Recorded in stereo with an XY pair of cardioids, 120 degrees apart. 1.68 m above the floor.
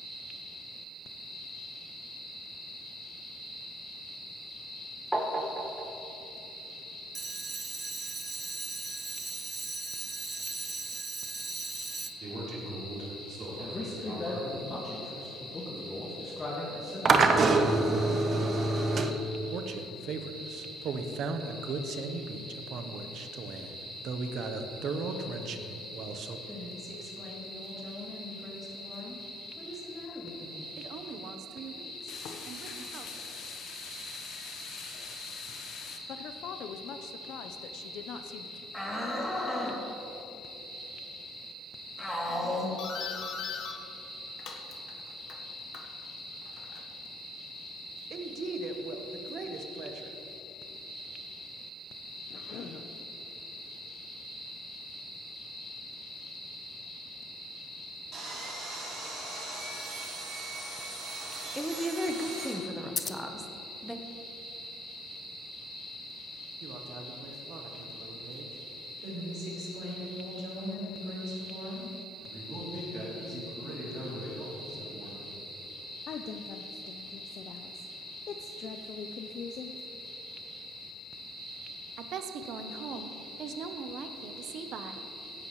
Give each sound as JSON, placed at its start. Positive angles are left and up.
{"t": 5.1, "sound": "tapping", "azimuth_deg": -15, "distance_m": 1.3}
{"t": 7.2, "sound": "a bell", "azimuth_deg": -25, "distance_m": 0.5}
{"t": 12.2, "sound": "a man speaking", "azimuth_deg": -60, "distance_m": 4.0}
{"t": 13.6, "sound": "a man speaking", "azimuth_deg": 20, "distance_m": 1.9}
{"t": 17.1, "sound": "a drill", "azimuth_deg": -40, "distance_m": 0.9}
{"t": 19.5, "sound": "a man speaking", "azimuth_deg": -65, "distance_m": 1.0}
{"t": 26.5, "sound": "a woman speaking", "azimuth_deg": 5, "distance_m": 3.0}
{"t": 30.8, "sound": "a woman speaking", "azimuth_deg": -60, "distance_m": 1.0}
{"t": 32.1, "sound": "frying", "azimuth_deg": 55, "distance_m": 1.2}
{"t": 36.1, "sound": "a woman speaking", "azimuth_deg": 65, "distance_m": 0.8}
{"t": 38.7, "sound": "a shout", "azimuth_deg": 0, "distance_m": 3.0}
{"t": 42.8, "sound": "a doorbell", "azimuth_deg": 60, "distance_m": 1.3}
{"t": 48.1, "sound": "a woman speaking", "azimuth_deg": -50, "distance_m": 1.3}
{"t": 52.3, "sound": "a cough", "azimuth_deg": 55, "distance_m": 0.9}
{"t": 58.1, "sound": "sawing", "azimuth_deg": -60, "distance_m": 4.5}
{"t": 61.5, "sound": "a woman speaking", "azimuth_deg": -5, "distance_m": 1.1}
{"t": 63.0, "sound": "scissors", "azimuth_deg": 30, "distance_m": 0.6}
{"t": 66.6, "sound": "a man speaking", "azimuth_deg": -65, "distance_m": 1.2}
{"t": 69.0, "sound": "a woman speaking", "azimuth_deg": -65, "distance_m": 4.5}
{"t": 72.2, "sound": "a man speaking", "azimuth_deg": -55, "distance_m": 3.0}
{"t": 76.1, "sound": "a woman speaking", "azimuth_deg": 50, "distance_m": 0.6}
{"t": 82.0, "sound": "a woman speaking", "azimuth_deg": -65, "distance_m": 0.9}